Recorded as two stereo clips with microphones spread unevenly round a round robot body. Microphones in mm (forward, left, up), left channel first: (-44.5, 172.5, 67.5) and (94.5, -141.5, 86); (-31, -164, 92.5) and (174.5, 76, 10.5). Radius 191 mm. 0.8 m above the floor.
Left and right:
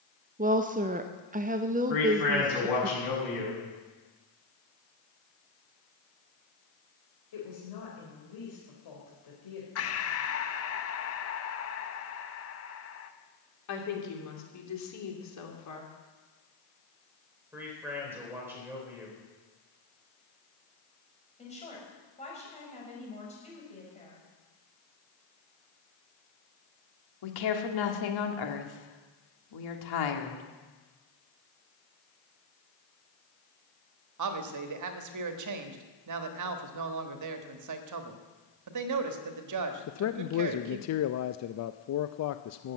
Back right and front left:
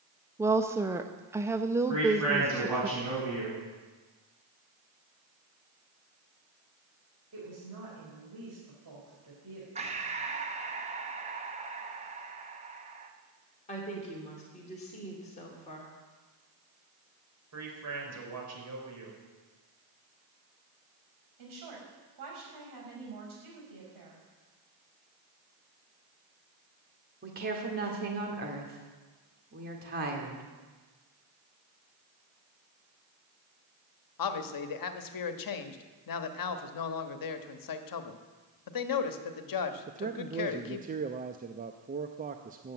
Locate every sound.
0.4 s a woman speaking: 5° right, 0.8 m
1.9 s a man speaking: 95° left, 6 m
7.3 s a woman speaking: 95° left, 3.5 m
9.8 s breathing: 95° left, 1.1 m
13.7 s a woman speaking: 155° left, 2.5 m
17.5 s a man speaking: 20° left, 4.5 m
21.4 s a woman speaking: 40° left, 6 m
27.2 s a woman speaking: 110° left, 1.9 m
34.2 s a man speaking: 105° right, 1.2 m
39.9 s a man speaking: 90° left, 0.5 m